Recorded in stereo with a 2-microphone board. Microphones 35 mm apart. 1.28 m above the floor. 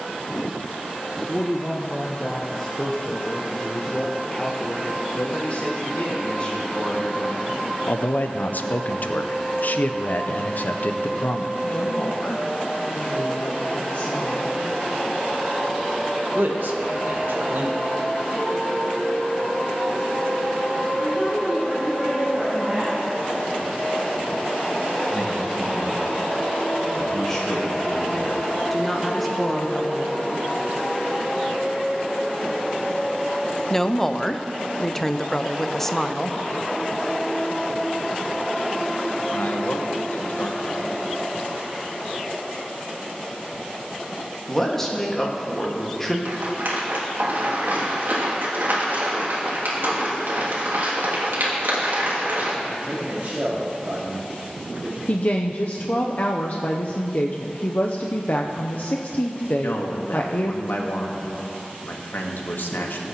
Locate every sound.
1.3 s a man speaking: 10° left (ahead or behind), 1.0 m
5.1 s a man speaking: 40° left (ahead or behind), 4 m
7.9 s a man speaking: 55° left (ahead or behind), 0.6 m
11.6 s a woman speaking: 85° left, 1.7 m
16.4 s a man speaking: 75° right (ahead or behind), 1.3 m
21.0 s a woman speaking: 20° right (ahead or behind), 3.5 m
25.1 s a man speaking: 15° left (ahead or behind), 4.5 m
28.6 s a woman speaking: 5° left (ahead or behind), 1.5 m
33.7 s a woman speaking: 10° left (ahead or behind), 0.5 m
39.3 s a man speaking: 55° left (ahead or behind), 1.1 m
44.5 s a man speaking: 10° left (ahead or behind), 1.7 m
46.2 s a rattle: 70° right (ahead or behind), 2.5 m
52.7 s a man speaking: 45° right (ahead or behind), 2 m
55.1 s a woman speaking: 50° left (ahead or behind), 0.6 m
59.6 s a man speaking: 80° left, 1.4 m